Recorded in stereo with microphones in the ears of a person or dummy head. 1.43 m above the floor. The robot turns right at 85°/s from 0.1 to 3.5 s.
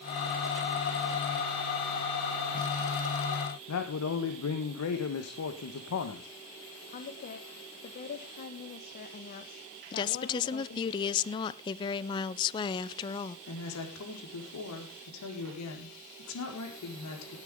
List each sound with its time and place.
3.7 s a man speaking: 70° left (ahead or behind), 1.7 m
6.9 s a woman speaking: 45° left (ahead or behind), 1.5 m
9.9 s a woman speaking: 25° left (ahead or behind), 0.9 m
13.5 s a woman speaking: 85° left, 5 m